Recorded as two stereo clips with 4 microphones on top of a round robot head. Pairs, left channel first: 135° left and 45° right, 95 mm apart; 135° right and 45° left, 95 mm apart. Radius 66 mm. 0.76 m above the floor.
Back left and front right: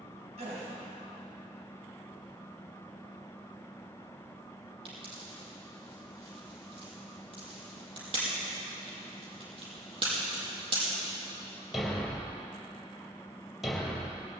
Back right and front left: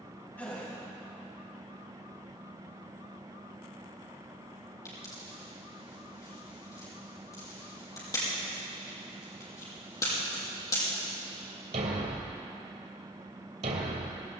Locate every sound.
0.4 s a gasp: 60° right, 4.5 m
4.8 s a pop: 75° right, 5.5 m
11.7 s a thud: 45° left, 2.5 m